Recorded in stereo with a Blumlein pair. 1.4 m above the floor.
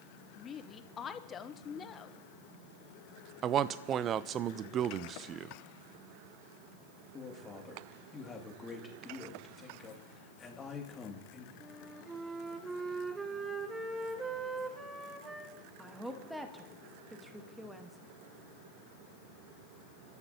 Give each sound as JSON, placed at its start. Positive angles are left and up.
{"t": 0.3, "sound": "a woman speaking", "azimuth_deg": 20, "distance_m": 0.9}
{"t": 3.4, "sound": "a man speaking", "azimuth_deg": -30, "distance_m": 0.6}
{"t": 7.1, "sound": "a man speaking", "azimuth_deg": 15, "distance_m": 2.5}
{"t": 11.6, "sound": "a flute", "azimuth_deg": -15, "distance_m": 1.1}
{"t": 15.8, "sound": "a woman speaking", "azimuth_deg": -5, "distance_m": 1.7}